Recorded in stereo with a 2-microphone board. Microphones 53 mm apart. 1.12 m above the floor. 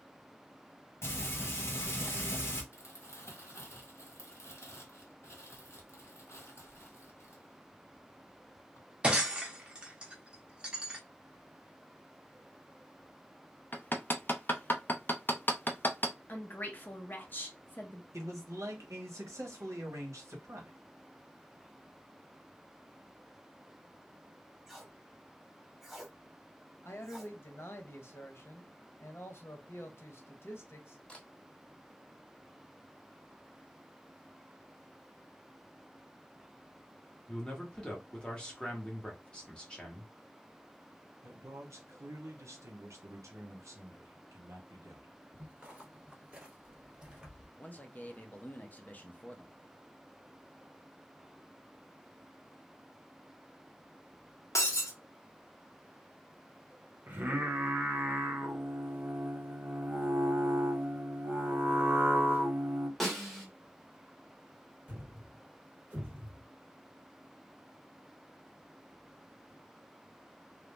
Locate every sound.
1.0 s frying: 55° left (ahead or behind), 1.4 m
2.7 s crumpling: 60° left (ahead or behind), 1.3 m
9.0 s breaking glass: 20° right (ahead or behind), 0.7 m
13.7 s hammering: 40° left (ahead or behind), 0.5 m
16.3 s a woman speaking: 35° left (ahead or behind), 0.7 m
18.1 s a man speaking: 65° right (ahead or behind), 1.1 m
24.7 s tape being pulled: centre (ahead or behind), 1.4 m
26.8 s a man speaking: 50° left (ahead or behind), 0.8 m
31.1 s a camera shutter: 20° left (ahead or behind), 1.0 m
37.3 s a man speaking: 15° left (ahead or behind), 1.0 m
41.2 s a man speaking: 70° right (ahead or behind), 1.0 m
45.3 s footsteps: 20° right (ahead or behind), 1.1 m; by 47.5 s 10° right (ahead or behind), 1.6 m
47.6 s a man speaking: 30° left (ahead or behind), 0.6 m
54.5 s breaking glass: 70° left (ahead or behind), 0.6 m
57.1 s singing: 35° right (ahead or behind), 0.8 m
63.0 s a snare drum: 5° left (ahead or behind), 1.0 m
64.9 s a thud: 35° right (ahead or behind), 0.9 m